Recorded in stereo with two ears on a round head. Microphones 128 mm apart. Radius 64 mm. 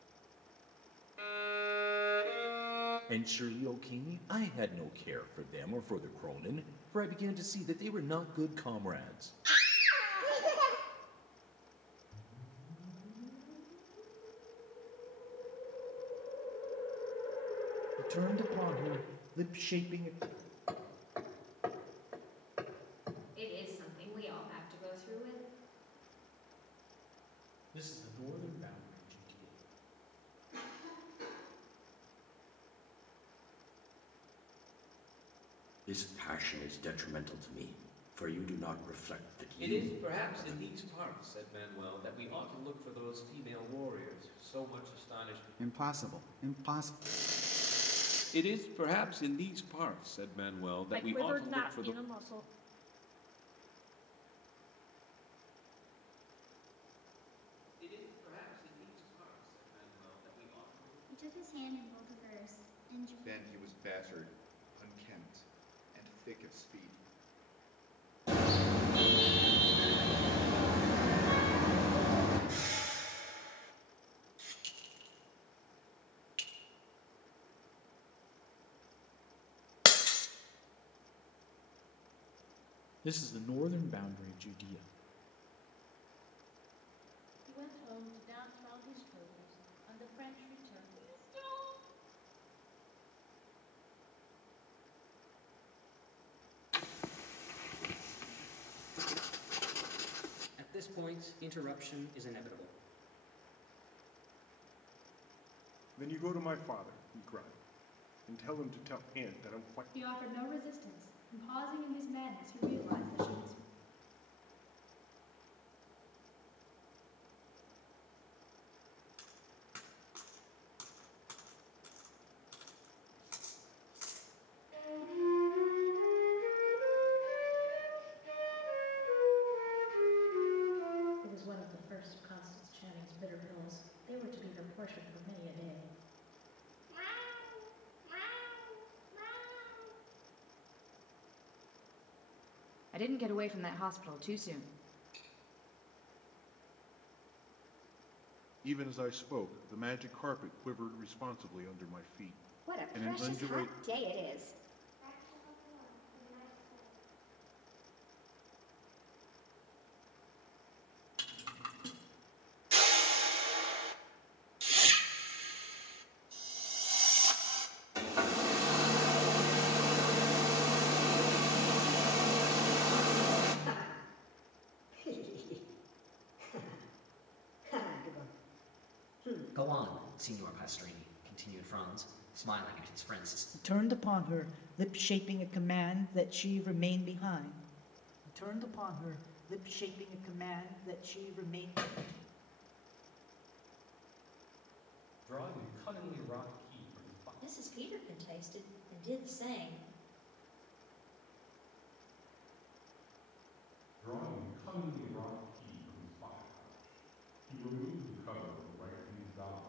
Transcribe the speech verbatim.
And surely, O king, I had no care for them or for the Cronin, for I began to see that they were not good comrades. He turned upon her, lip shaping it. It is something we all have to go through with. This is the northern boundary of G T A. This passion is detrimental to me, for you do not reflect that you... It is perhaps in these parts, said Manuel, that we ought to look for those female warriors who so much astonished me. Impossible. Impossible. It is perhaps in these parts, said Manuel, that I we ought to look for the... a muscle. It is perhaps in these parts, said Manuel, that we ought to look... He took his hand in both of hers, and... Then he was battered, unkempt, and thick of speed. This is the northern boundary of Judea. He went home to downtrodden his trophies, and the French returned. At this point, interruption is inevitable. Then you go to my father, he cried, and tell him to tell Aunt that I'm quite... He offered no resistance, and pausing in his madness, he realized that she was... It was one of the first of Constance Channing's bitter pills. They were to be her portion for many a day. I didn't get away from that hospital too soon. Even as I spoke, the magic carpet quivered responsively under my feet. What a and precious hot day it is. Go on, Signor Pastrini, continued Franz, smiling at his friend's... He turned upon her, lips shaping a command that she remain behind. He turned upon her, lips shaping a command that she remain behind. Drawing a cunningly wrought key from his pocket. Missus Peterkin tasted and did the same. Drawing a cunningly wrought key from his pocket pouch, he removed the cover of the right-hand valve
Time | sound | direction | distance
1.2 | a violin | 15° right (ahead or behind) | 1.1 m
3.1 | a man speaking | 25° right (ahead or behind) | 0.8 m
9.4 | a scream | 25° right (ahead or behind) | 0.9 m
12.1 | a whoosh | 35° left (ahead or behind) | 4 m
18.0 | a man speaking | 60° right (ahead or behind) | 0.8 m
20.2 | hammering | 20° right (ahead or behind) | 1.9 m
23.4 | a woman speaking | 5° right (ahead or behind) | 9 m
27.7 | a man speaking | 35° right (ahead or behind) | 4.5 m
30.5 | a cough | 65° right (ahead or behind) | 6 m
35.9 | a man speaking | 15° left (ahead or behind) | 1.7 m
39.6 | a man speaking | 40° right (ahead or behind) | 4 m
45.6 | a man speaking | 20° right (ahead or behind) | 0.8 m
47.0 | crushing | 20° right (ahead or behind) | 4 m
48.3 | a man speaking | 40° left (ahead or behind) | 0.8 m
50.9 | a woman speaking | 15° right (ahead or behind) | 0.9 m
57.8 | a man speaking | 5° right (ahead or behind) | 9 m
61.1 | a woman speaking | 75° right (ahead or behind) | 6 m
63.2 | a man speaking | 70° right (ahead or behind) | 1.5 m
68.3 | a car horn | 25° right (ahead or behind) | 7.5 m
72.5 | a whoosh | 70° right (ahead or behind) | 2 m
74.6 | a clink | 80° right | 1.4 m
79.8 | breaking glass | 30° left (ahead or behind) | 0.6 m
83.0 | a man speaking | 40° left (ahead or behind) | 0.7 m
87.5 | a woman speaking | 15° right (ahead or behind) | 4.5 m
90.9 | crying | 5° right (ahead or behind) | 4.5 m
96.7 | writing | 20° left (ahead or behind) | 0.6 m
100.6 | a man speaking | 70° right (ahead or behind) | 2 m
106.0 | a man speaking | 20° left (ahead or behind) | 1.1 m
109.9 | a woman speaking | 30° left (ahead or behind) | 4 m
112.6 | knocking | 65° right (ahead or behind) | 3 m
119.2 | a dropped coin | 15° right (ahead or behind) | 2.5 m
124.7 | a flute | 80° right | 8.5 m
131.2 | a woman speaking | 80° right | 8 m
136.9 | a cat meowing | 25° right (ahead or behind) | 3 m
142.9 | a woman speaking | 10° right (ahead or behind) | 1.0 m
145.1 | chewing | 55° right (ahead or behind) | 9 m
148.6 | a man speaking | 5° right (ahead or behind) | 0.7 m
152.7 | a woman speaking | 30° right (ahead or behind) | 1.7 m
155.0 | a woman speaking | 30° right (ahead or behind) | 7.5 m
161.2 | a rattle | 30° right (ahead or behind) | 1.4 m
162.7 | a whoosh | 40° right (ahead or behind) | 0.8 m
167.9 | a hair dryer | 25° right (ahead or behind) | 1.4 m
173.7 | laughter | 40° left (ahead or behind) | 1.8 m
179.6 | a man speaking | 80° right | 3.5 m
183.5 | a man speaking | 45° left (ahead or behind) | 0.7 m
188.2 | a man speaking | 15° left (ahead or behind) | 1.6 m
191.8 | a squeak | 10° left (ahead or behind) | 0.9 m
195.3 | a man speaking | 15° left (ahead or behind) | 4.5 m
197.4 | a woman speaking | 40° right (ahead or behind) | 3.5 m
204.0 | a man speaking | 15° left (ahead or behind) | 9 m